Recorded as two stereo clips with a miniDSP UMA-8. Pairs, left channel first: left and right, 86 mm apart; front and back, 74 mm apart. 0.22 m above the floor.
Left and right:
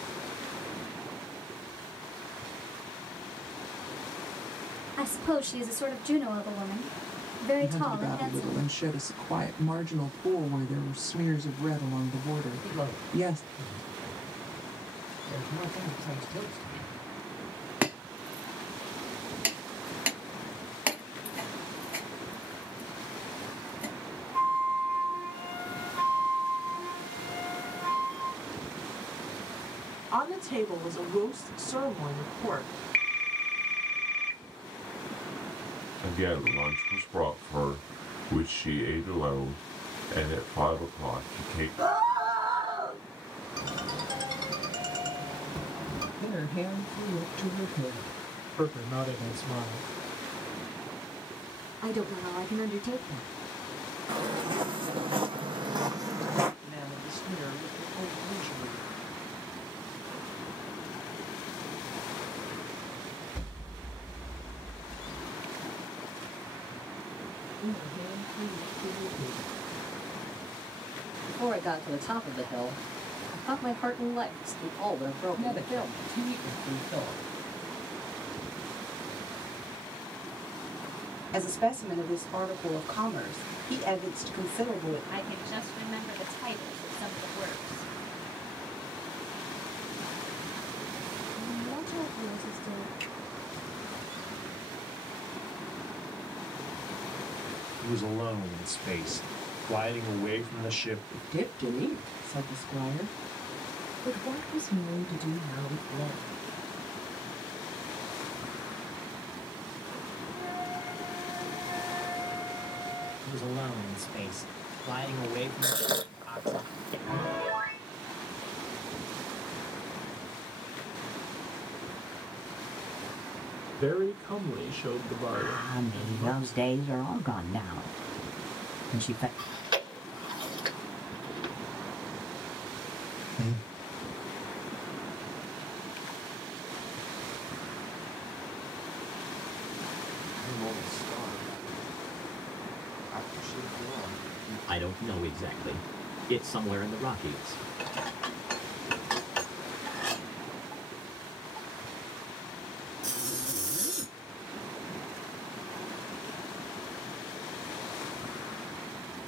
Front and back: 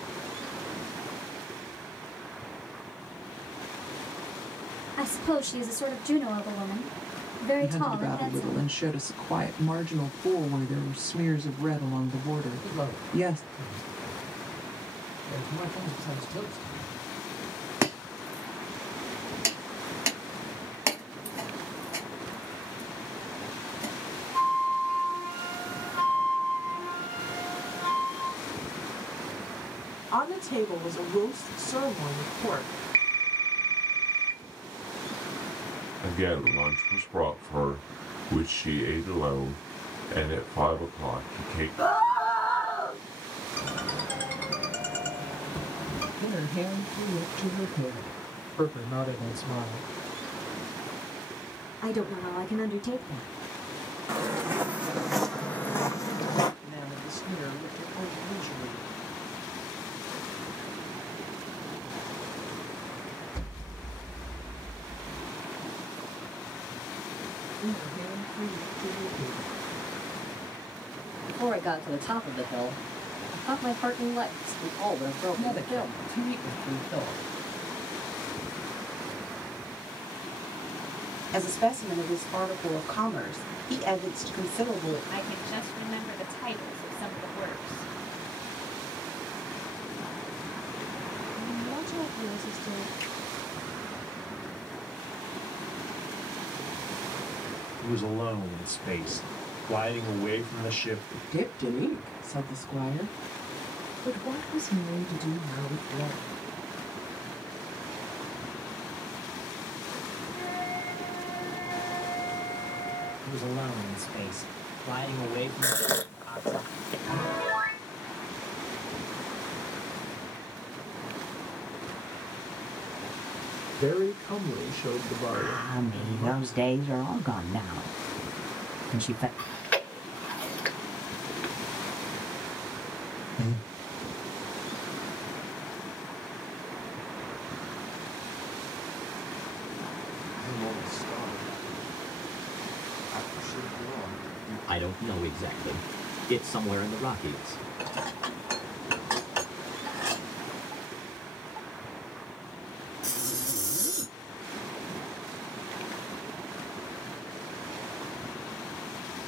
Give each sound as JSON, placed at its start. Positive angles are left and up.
{"t": 5.0, "sound": "a woman speaking", "azimuth_deg": -30, "distance_m": 1.7}
{"t": 7.6, "sound": "a woman speaking", "azimuth_deg": -115, "distance_m": 1.8}
{"t": 12.4, "sound": "a man speaking", "azimuth_deg": -15, "distance_m": 2.0}
{"t": 17.8, "sound": "chopping", "azimuth_deg": -155, "distance_m": 0.8}
{"t": 24.3, "sound": "a flute", "azimuth_deg": -40, "distance_m": 1.6}
{"t": 30.1, "sound": "a woman speaking", "azimuth_deg": -10, "distance_m": 1.6}
{"t": 32.9, "sound": "a phone ringing", "azimuth_deg": 5, "distance_m": 0.9}
{"t": 36.0, "sound": "a man speaking", "azimuth_deg": -130, "distance_m": 1.2}
{"t": 41.8, "sound": "a scream", "azimuth_deg": -65, "distance_m": 1.7}
{"t": 43.6, "sound": "a ringtone", "azimuth_deg": -60, "distance_m": 1.6}
{"t": 46.2, "sound": "a woman speaking", "azimuth_deg": 140, "distance_m": 1.2}
{"t": 48.6, "sound": "a man speaking", "azimuth_deg": -10, "distance_m": 1.8}
{"t": 51.8, "sound": "a woman speaking", "azimuth_deg": -25, "distance_m": 2.0}
{"t": 54.1, "sound": "footsteps", "azimuth_deg": -125, "distance_m": 0.9}
{"t": 56.6, "sound": "a man speaking", "azimuth_deg": -15, "distance_m": 1.3}
{"t": 63.3, "sound": "an explosion", "azimuth_deg": -35, "distance_m": 2.0}
{"t": 67.6, "sound": "a woman speaking", "azimuth_deg": -140, "distance_m": 1.5}
{"t": 71.3, "sound": "a man speaking", "azimuth_deg": -150, "distance_m": 1.0}
{"t": 75.3, "sound": "a man speaking", "azimuth_deg": -45, "distance_m": 1.3}
{"t": 81.3, "sound": "a woman speaking", "azimuth_deg": -75, "distance_m": 1.4}
{"t": 85.1, "sound": "a woman speaking", "azimuth_deg": -45, "distance_m": 1.3}
{"t": 91.4, "sound": "a woman speaking", "azimuth_deg": -140, "distance_m": 1.3}
{"t": 93.0, "sound": "a finger snap", "azimuth_deg": -10, "distance_m": 1.9}
{"t": 97.8, "sound": "a man speaking", "azimuth_deg": -15, "distance_m": 1.0}
{"t": 101.3, "sound": "a woman speaking", "azimuth_deg": -30, "distance_m": 1.9}
{"t": 104.0, "sound": "a woman speaking", "azimuth_deg": 45, "distance_m": 1.0}
{"t": 110.3, "sound": "a flute", "azimuth_deg": -50, "distance_m": 0.5}
{"t": 113.2, "sound": "a man speaking", "azimuth_deg": 0, "distance_m": 1.2}
{"t": 115.6, "sound": "a gasp", "azimuth_deg": -60, "distance_m": 0.5}
{"t": 117.1, "sound": "a piano", "azimuth_deg": -50, "distance_m": 1.9}
{"t": 123.8, "sound": "a man speaking", "azimuth_deg": -30, "distance_m": 2.0}
{"t": 125.3, "sound": "a man speaking", "azimuth_deg": 140, "distance_m": 1.0}
{"t": 129.4, "sound": "chewing", "azimuth_deg": -70, "distance_m": 1.4}
{"t": 133.4, "sound": "breathing", "azimuth_deg": 0, "distance_m": 0.9}
{"t": 140.4, "sound": "a man speaking", "azimuth_deg": -5, "distance_m": 1.6}
{"t": 144.7, "sound": "a man speaking", "azimuth_deg": -50, "distance_m": 2.0}
{"t": 147.8, "sound": "dishes clattering", "azimuth_deg": 160, "distance_m": 1.0}
{"t": 153.0, "sound": "a zipper", "azimuth_deg": -10, "distance_m": 1.9}